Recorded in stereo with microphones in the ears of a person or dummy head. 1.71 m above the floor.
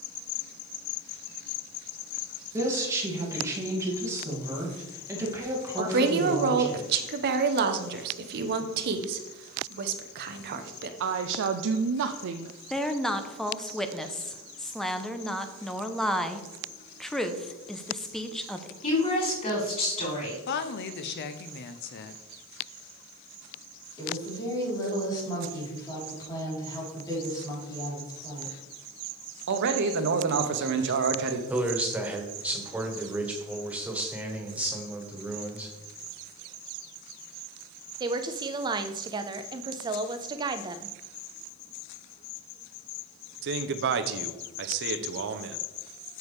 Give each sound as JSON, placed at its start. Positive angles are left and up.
{"t": 2.5, "sound": "a woman speaking", "side_deg": -20, "distance_m": 2.5}
{"t": 5.8, "sound": "a woman speaking", "side_deg": -55, "distance_m": 1.0}
{"t": 11.0, "sound": "a woman speaking", "side_deg": -75, "distance_m": 0.5}
{"t": 12.7, "sound": "a woman speaking", "side_deg": 5, "distance_m": 0.7}
{"t": 18.8, "sound": "a woman speaking", "side_deg": 45, "distance_m": 4.0}
{"t": 20.5, "sound": "a woman speaking", "side_deg": 55, "distance_m": 0.7}
{"t": 24.0, "sound": "a woman speaking", "side_deg": 20, "distance_m": 4.0}
{"t": 29.5, "sound": "a man speaking", "side_deg": -60, "distance_m": 0.9}
{"t": 31.5, "sound": "a man speaking", "side_deg": -5, "distance_m": 1.4}
{"t": 38.0, "sound": "a woman speaking", "side_deg": -25, "distance_m": 0.5}
{"t": 43.4, "sound": "a man speaking", "side_deg": -55, "distance_m": 0.7}